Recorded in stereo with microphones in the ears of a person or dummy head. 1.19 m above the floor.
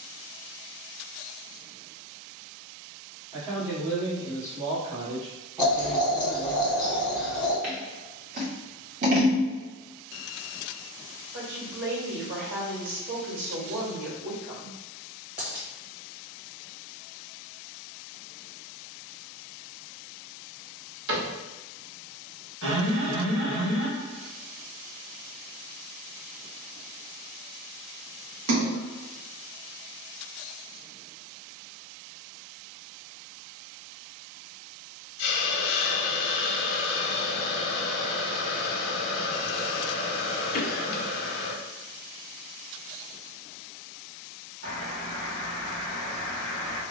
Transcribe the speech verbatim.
I found him living in a small cottage, playing piano. But you blame me for having spoken so warmly of Wickham.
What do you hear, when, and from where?
3.3 s a man speaking: 15° right (ahead or behind), 1.9 m; by 6.6 s 70° right (ahead or behind), 2.5 m
5.6 s boiling: 10° right (ahead or behind), 1.9 m
7.6 s scissors: 55° right (ahead or behind), 1.2 m
11.3 s a woman speaking: 65° right (ahead or behind), 1.7 m
15.4 s a dropped coin: 30° right (ahead or behind), 1.1 m
21.1 s a cupboard door: 65° right (ahead or behind), 1.5 m
22.6 s an alarm: 70° right (ahead or behind), 1.8 m
28.5 s a splash: 75° right (ahead or behind), 1.1 m
35.2 s a hiss: 65° left (ahead or behind), 1.1 m
40.5 s a cough: 45° left (ahead or behind), 0.8 m
44.6 s a bird: 55° right (ahead or behind), 1.7 m